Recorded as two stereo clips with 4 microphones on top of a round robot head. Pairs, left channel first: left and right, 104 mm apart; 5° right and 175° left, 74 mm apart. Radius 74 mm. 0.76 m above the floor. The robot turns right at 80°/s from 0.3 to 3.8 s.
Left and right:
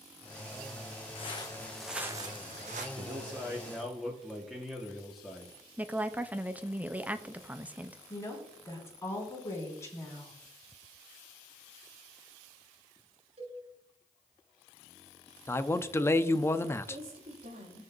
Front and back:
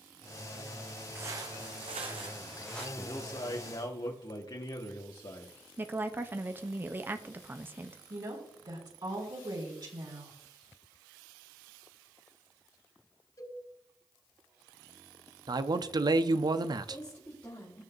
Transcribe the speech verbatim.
The hillside now looked like any other hillside. Nikolai Parfenovich immediately acted upon this hint. Nope, that's all the rage now. I won't delay you more than that.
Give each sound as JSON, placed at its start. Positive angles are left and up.
{"t": 1.1, "sound": "footsteps", "azimuth_deg": 115, "distance_m": 2.0}
{"t": 3.0, "sound": "a man speaking", "azimuth_deg": -70, "distance_m": 1.8}
{"t": 5.8, "sound": "a woman speaking", "azimuth_deg": -155, "distance_m": 1.0}
{"t": 8.1, "sound": "a woman speaking", "azimuth_deg": 150, "distance_m": 6.5}
{"t": 13.4, "sound": "a cowbell", "azimuth_deg": -60, "distance_m": 7.5}
{"t": 15.5, "sound": "a man speaking", "azimuth_deg": 155, "distance_m": 0.9}
{"t": 16.8, "sound": "a woman speaking", "azimuth_deg": -75, "distance_m": 5.0}